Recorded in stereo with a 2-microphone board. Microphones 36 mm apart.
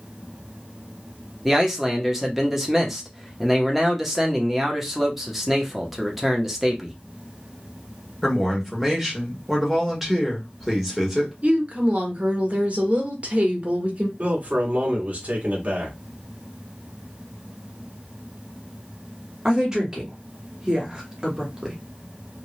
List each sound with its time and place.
1.4 s a man speaking: 5° right (ahead or behind), 0.8 m
8.2 s a woman speaking: 5° right (ahead or behind), 1.5 m
11.4 s a woman speaking: 40° right (ahead or behind), 1.0 m
14.2 s a man speaking: 40° right (ahead or behind), 1.2 m
19.4 s a woman speaking: 20° right (ahead or behind), 1.0 m